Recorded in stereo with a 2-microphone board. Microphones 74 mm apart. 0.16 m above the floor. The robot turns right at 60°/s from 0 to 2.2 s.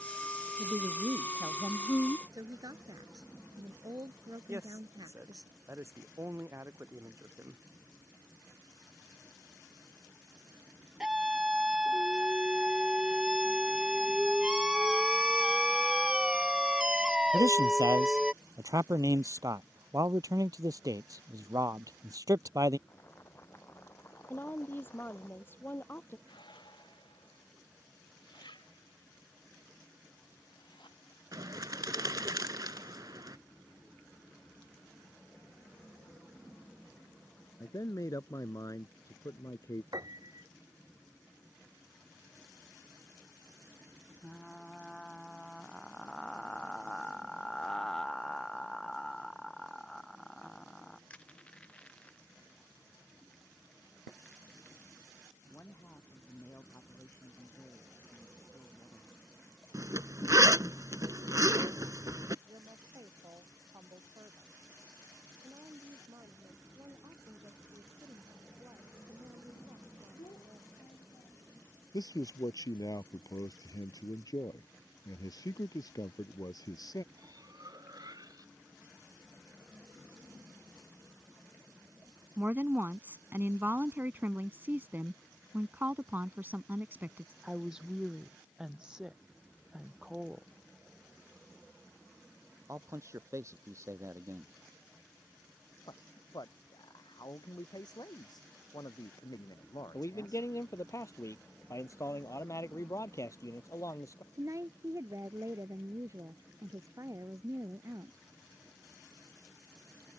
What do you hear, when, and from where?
0.6 s a woman speaking: 60° right; by 2.2 s 40° left
2.3 s a woman speaking: 60° right (ahead or behind)
4.5 s a man speaking: 35° right (ahead or behind)
11.0 s a scream: 15° right (ahead or behind)
17.3 s a man speaking: 50° right (ahead or behind)
22.9 s boiling: 35° left (ahead or behind)
24.3 s a woman speaking: 30° left (ahead or behind)
26.3 s a whoosh: 85° left
31.3 s a bird: 60° right (ahead or behind)
37.6 s a man speaking: 50° left (ahead or behind)
39.9 s a piano: 55° right (ahead or behind)
44.2 s frying: 10° left (ahead or behind)
51.1 s crushing: 20° left (ahead or behind)
55.5 s a man speaking: 30° left (ahead or behind)
59.7 s a zipper: 50° right (ahead or behind)
62.5 s a woman speaking: 60° right (ahead or behind)
65.4 s a woman speaking: 50° right (ahead or behind)
70.2 s a child speaking: 70° left (ahead or behind)
71.9 s a man speaking: 55° left (ahead or behind)
77.1 s cutlery clinking: 55° right (ahead or behind)
82.4 s a woman speaking: 25° right (ahead or behind)
87.4 s a woman speaking: 10° right (ahead or behind)
92.7 s a man speaking: 40° right (ahead or behind)
95.9 s a man speaking: 65° left (ahead or behind)
99.9 s a man speaking: 45° left (ahead or behind)
104.3 s a woman speaking: 45° right (ahead or behind)